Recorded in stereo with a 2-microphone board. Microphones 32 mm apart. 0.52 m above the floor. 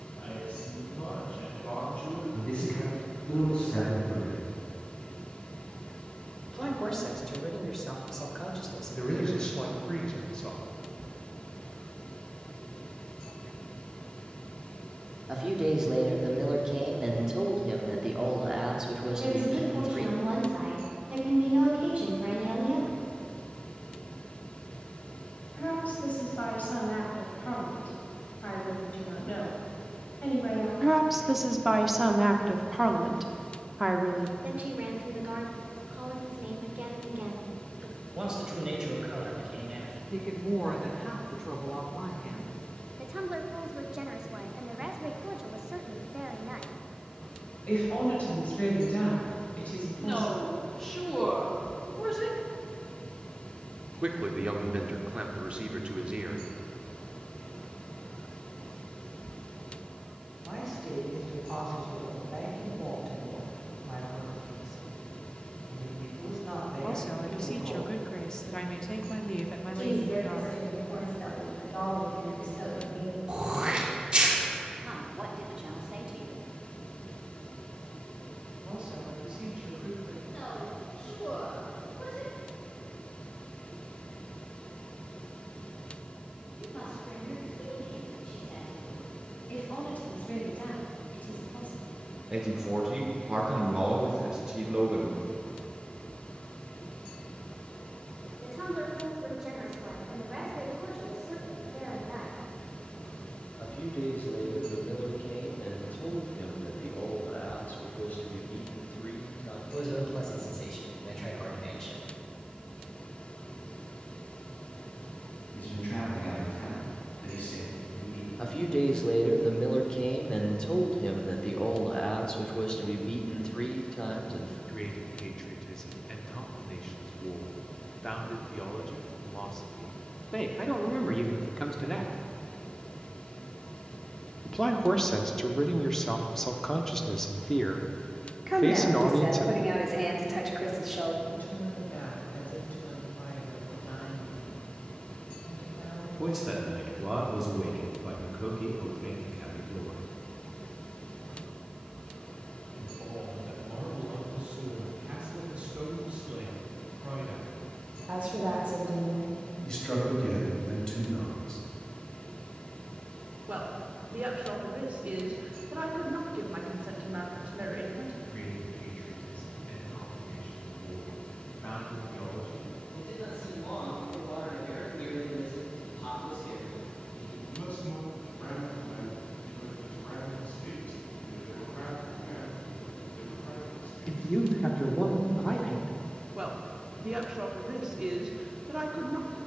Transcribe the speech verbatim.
Applying horse sense to ridding yourself of self-consciousness. There is a slight freeze in the song. A few days later, the miller came and told him that the old ass, which was to be eaten three... on one side, there can be no occasion for any on the other. Perhaps this is by some act of Parliament. I really do not know. Anyway, perhaps this is by some act of Parliament. I really... Then she ran through the garden, calling his name again and again. Once the true nature of color became evident. He could more than half the trouble off my hand. The tumbler fools were generous ones, and the raspberry cordial was certainly very nice. If Oniton is really down, it is possible. No, sure. Was it? Quickly, the young inventor clamped the receiver to his ear. My state is deposited on the bank in Baltimore for five hundred fees. And if it was not there... Also, I beseech your good grace that I may take my leave at my lady's power. What did the general say to you? Also, I beseech your good grace... No, sure. Was it? You must remove the key, she said. If Oniton is really down, it is possible. eighteen forty, Parkland Mall with S T logo. The tumbler fools were generous ones, and the raspberry cordial was certainly very nice. A few days later, the miller came and told him that the old ass was to be eaten three times. It was an unpleasant sensation, and I tried hard to banish it. He's been traveling out of town, but he said... A few days later, the miller came and told him that the old ass, which was to be beaten three times and created patriotism and taught the nation's war, founded theology, philosophy. Hey, I don't remember you if it comes to that. Apply horse sense to ridding yourself of self-consciousness and fear. Come Face an audience and... putting out his hand to touch Chris's shoulder. Once that night, Rod was awakened by Mukoki opening the cabin door. And all that marvel of the sword cast like a stone sling, cried out. As for that, said the demon. He struck again, and two knocks. Well, the upshot of this is that I could not give my consent to Malcolm's marriage. Creating patriotism and confirmation of war, founded theology. It did not seem long before water and air clearly listened. Pop was here. You must know random men, even if it's random states, if they were random men, they were random states. If you have your one, I can. Well, the upshot of this is that I could not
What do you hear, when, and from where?
0.2 s a man speaking: 80° left, 4 m
2.3 s a man speaking: 35° left (ahead or behind), 3.5 m
6.5 s a man speaking: 15° left (ahead or behind), 1.6 m
8.9 s a man speaking: 25° left (ahead or behind), 1.7 m
15.3 s a man speaking: 20° right (ahead or behind), 1.2 m
19.1 s a woman speaking: 45° right (ahead or behind), 1.7 m
25.6 s a woman speaking: 65° left (ahead or behind), 3 m
30.8 s a woman speaking: 5° right (ahead or behind), 0.6 m
34.4 s a woman speaking: 60° right (ahead or behind), 1.3 m
38.1 s a man speaking: 25° right (ahead or behind), 2.5 m
40.1 s a woman speaking: 20° left (ahead or behind), 1.0 m
43.0 s a woman speaking: 25° right (ahead or behind), 0.7 m
47.7 s a woman speaking: 50° left (ahead or behind), 3 m
50.0 s a woman speaking: 10° left (ahead or behind), 1.5 m
54.0 s a man speaking: 40° right (ahead or behind), 1.0 m
60.4 s a woman speaking: centre (ahead or behind), 2.5 m
66.8 s a woman speaking: 25° left (ahead or behind), 0.8 m
69.8 s a woman speaking: 45° left (ahead or behind), 3 m
73.3 s throat clearing: 30° right (ahead or behind), 1.6 m
74.8 s a woman speaking: 30° right (ahead or behind), 1.1 m
78.7 s a woman speaking: 30° right (ahead or behind), 2.5 m
80.3 s a woman speaking: 55° left (ahead or behind), 1.9 m
86.6 s a woman speaking: 55° left (ahead or behind), 2.0 m
89.5 s a woman speaking: 65° left (ahead or behind), 3 m
92.3 s a man speaking: 20° right (ahead or behind), 1.2 m
98.4 s a woman speaking: 5° right (ahead or behind), 1.8 m
103.6 s a man speaking: 70° left (ahead or behind), 2 m
109.7 s a man speaking: 20° left (ahead or behind), 2.5 m
115.5 s a man speaking: 65° left (ahead or behind), 3 m
118.4 s a man speaking: 30° left (ahead or behind), 1.0 m
124.7 s a man speaking: 20° left (ahead or behind), 0.9 m
130.3 s a man speaking: 15° left (ahead or behind), 0.8 m
134.4 s a man speaking: 15° left (ahead or behind), 0.7 m
138.5 s a woman speaking: 10° right (ahead or behind), 1.3 m
141.3 s a woman speaking: 60° left (ahead or behind), 2.5 m
146.2 s a man speaking: 5° right (ahead or behind), 1.1 m
152.8 s a man speaking: 45° right (ahead or behind), 1.8 m
158.1 s a woman speaking: 55° right (ahead or behind), 1.4 m
159.7 s a man speaking: 25° left (ahead or behind), 2.5 m
163.5 s a woman speaking: 50° right (ahead or behind), 1.4 m
168.3 s a man speaking: 70° left (ahead or behind), 3.5 m
172.9 s a man speaking: 65° left (ahead or behind), 4 m
177.4 s a man speaking: 50° left (ahead or behind), 3.5 m
184.1 s a man speaking: 25° left (ahead or behind), 1.2 m
186.3 s a woman speaking: 20° right (ahead or behind), 1.0 m